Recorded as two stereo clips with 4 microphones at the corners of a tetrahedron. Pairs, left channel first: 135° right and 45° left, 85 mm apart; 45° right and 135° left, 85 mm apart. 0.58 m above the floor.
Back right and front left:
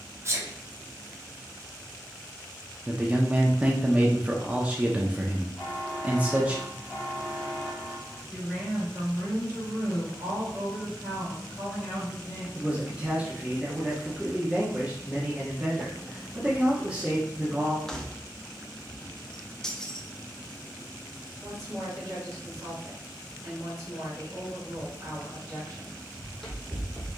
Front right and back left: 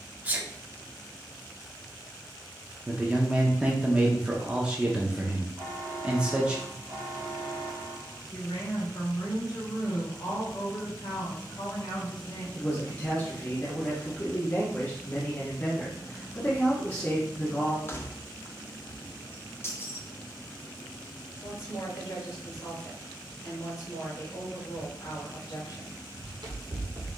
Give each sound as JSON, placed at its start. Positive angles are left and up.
{"t": 0.2, "sound": "a sneeze", "azimuth_deg": 75, "distance_m": 0.8}
{"t": 2.9, "sound": "a man speaking", "azimuth_deg": 85, "distance_m": 0.6}
{"t": 5.6, "sound": "a buzzer", "azimuth_deg": 175, "distance_m": 1.7}
{"t": 8.3, "sound": "a woman speaking", "azimuth_deg": -20, "distance_m": 1.5}
{"t": 12.6, "sound": "a man speaking", "azimuth_deg": -10, "distance_m": 0.8}
{"t": 17.9, "sound": "keys jangling", "azimuth_deg": -60, "distance_m": 0.5}
{"t": 21.4, "sound": "a woman speaking", "azimuth_deg": 0, "distance_m": 2.0}
{"t": 26.2, "sound": "running footsteps", "azimuth_deg": 145, "distance_m": 1.4}